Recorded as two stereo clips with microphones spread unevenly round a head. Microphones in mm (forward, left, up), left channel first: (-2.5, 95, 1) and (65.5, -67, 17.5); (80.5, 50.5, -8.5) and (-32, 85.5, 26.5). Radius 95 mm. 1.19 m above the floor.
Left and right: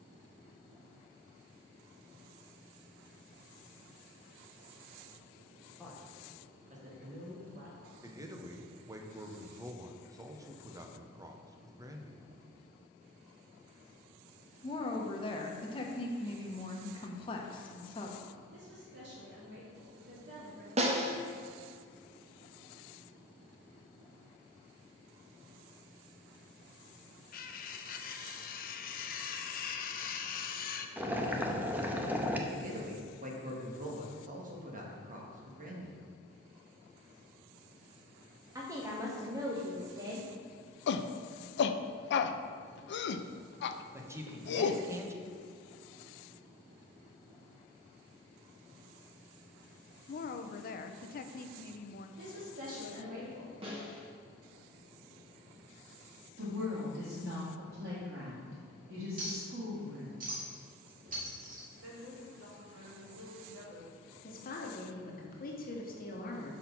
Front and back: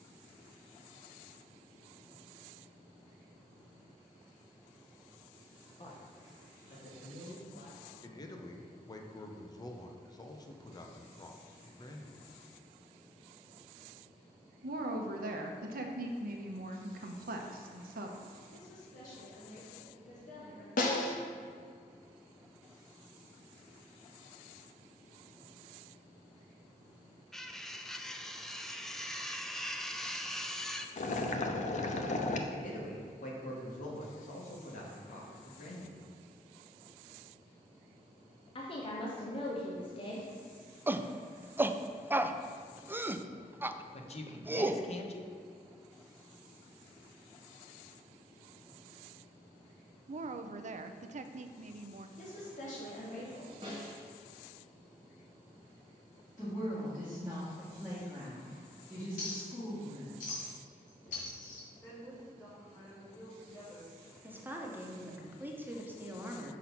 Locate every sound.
5.8 s a man speaking: 25° left, 1.1 m; by 7.9 s 40° right, 2.5 m
8.0 s a man speaking: 5° left, 0.8 m
14.6 s a woman speaking: 175° left, 0.8 m
18.5 s a woman speaking: 45° right, 2.5 m
20.8 s a snare drum: 20° right, 0.8 m
27.3 s cutlery clinking: 80° left, 0.5 m
31.0 s boiling: 10° left, 0.7 m
32.5 s a man speaking: 20° right, 1.5 m
38.5 s a woman speaking: 5° left, 1.0 m
40.9 s a shout: 85° left, 0.5 m
43.9 s a man speaking: 10° left, 0.9 m
50.1 s a woman speaking: 135° left, 0.5 m
52.2 s a woman speaking: 25° right, 2.5 m
53.6 s a snare drum: 130° right, 1.1 m
56.4 s a woman speaking: 110° right, 1.8 m
59.2 s a clink: 25° right, 2.5 m
61.8 s a woman speaking: 95° right, 2 m
64.2 s a woman speaking: 80° left, 1.2 m